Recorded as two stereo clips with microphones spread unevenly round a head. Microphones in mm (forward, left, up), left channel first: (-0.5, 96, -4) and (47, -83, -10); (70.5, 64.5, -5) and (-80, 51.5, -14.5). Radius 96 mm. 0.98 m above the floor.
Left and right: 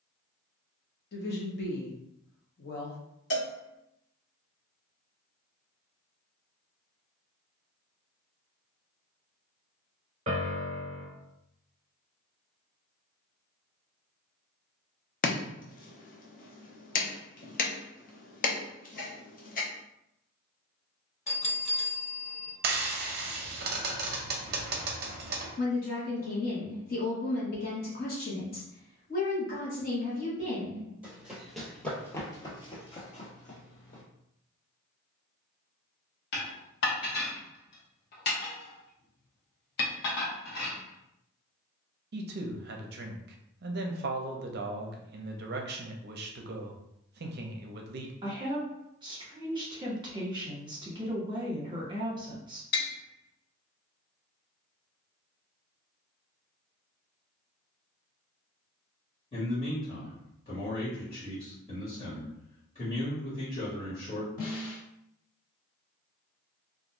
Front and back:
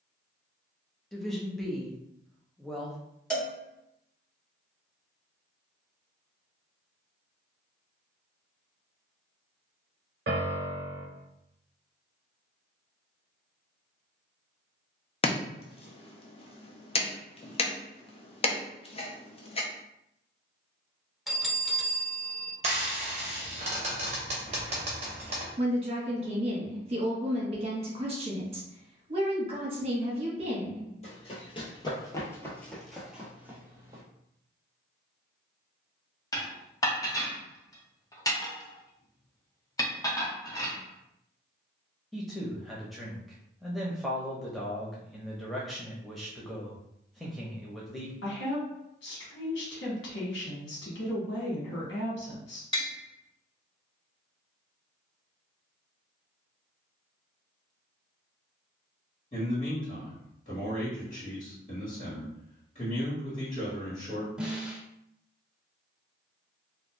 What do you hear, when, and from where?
1.1 s a woman speaking: 95° left, 0.8 m
3.3 s a cowbell: 90° left, 1.2 m
10.3 s a piano: 135° right, 0.7 m
15.2 s chopping: 60° left, 0.8 m
21.3 s a bell: 95° left, 0.7 m
22.6 s frying: 120° right, 0.6 m
25.6 s a woman speaking: 145° left, 1.3 m
31.0 s running footsteps: 5° left, 1.3 m; by 34.0 s 120° left, 1.4 m
36.3 s dishes clattering: 75° left, 0.9 m
42.1 s a man speaking: 85° right, 0.5 m
48.2 s a woman speaking: 10° right, 1.2 m
52.7 s tapping: 65° left, 1.7 m
59.3 s a man speaking: 50° left, 1.7 m
64.4 s a snare drum: 100° left, 0.8 m